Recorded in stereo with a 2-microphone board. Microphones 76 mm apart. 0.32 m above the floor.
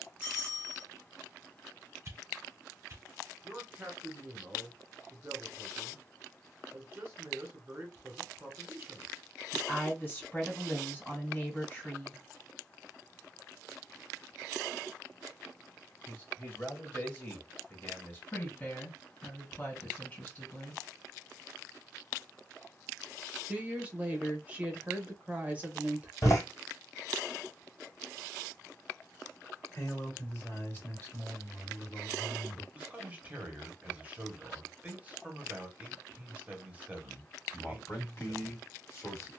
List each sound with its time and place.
0.2 s a doorbell: 20° right (ahead or behind), 1.6 m
2.0 s a whoosh: 40° right (ahead or behind), 1.2 m
3.4 s a man speaking: 20° right (ahead or behind), 1.2 m
9.5 s a woman speaking: 30° left (ahead or behind), 1.5 m
16.1 s a man speaking: 25° left (ahead or behind), 1.3 m
18.3 s a woman speaking: 20° left (ahead or behind), 1.8 m
23.5 s a woman speaking: 20° right (ahead or behind), 0.9 m
26.2 s a door slam: 45° left (ahead or behind), 1.4 m
29.8 s a man speaking: 25° left (ahead or behind), 1.4 m
32.7 s a man speaking: 20° right (ahead or behind), 0.9 m
37.5 s a man speaking: 40° left (ahead or behind), 1.1 m